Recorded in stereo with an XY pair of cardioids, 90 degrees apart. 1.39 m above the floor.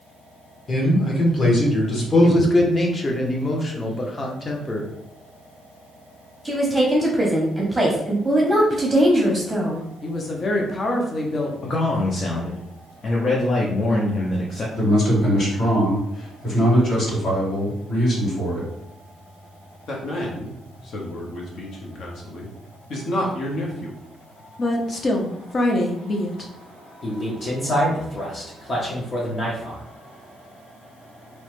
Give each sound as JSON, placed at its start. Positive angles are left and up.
{"t": 0.7, "sound": "a man speaking", "azimuth_deg": 40, "distance_m": 1.2}
{"t": 2.2, "sound": "a man speaking", "azimuth_deg": 35, "distance_m": 0.7}
{"t": 6.5, "sound": "a woman speaking", "azimuth_deg": -5, "distance_m": 0.7}
{"t": 8.2, "sound": "a woman speaking", "azimuth_deg": -20, "distance_m": 0.7}
{"t": 10.0, "sound": "a woman speaking", "azimuth_deg": 45, "distance_m": 0.6}
{"t": 11.6, "sound": "a man speaking", "azimuth_deg": 50, "distance_m": 0.6}
{"t": 14.8, "sound": "a man speaking", "azimuth_deg": 65, "distance_m": 1.9}
{"t": 19.9, "sound": "a man speaking", "azimuth_deg": 65, "distance_m": 1.0}
{"t": 24.6, "sound": "a woman speaking", "azimuth_deg": 40, "distance_m": 0.6}
{"t": 27.0, "sound": "a man speaking", "azimuth_deg": 50, "distance_m": 0.9}